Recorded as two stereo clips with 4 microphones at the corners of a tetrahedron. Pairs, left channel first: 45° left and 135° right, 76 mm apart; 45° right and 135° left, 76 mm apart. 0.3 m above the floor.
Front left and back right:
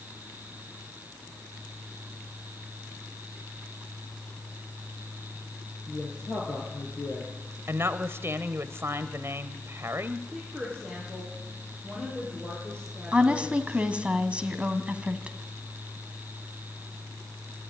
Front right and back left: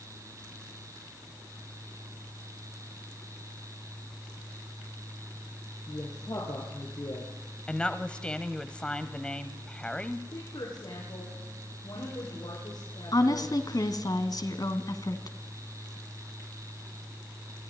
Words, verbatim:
Papa, I did. And notwithstanding, you had signed the name Harry? Take, for example, one of the dwarfest... Honestly criticize your own effort.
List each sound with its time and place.
5.9 s a woman speaking: 15° right, 5 m
7.7 s a woman speaking: 110° right, 1.4 m
10.3 s a woman speaking: 35° right, 8.5 m
13.1 s a woman speaking: 60° right, 2.0 m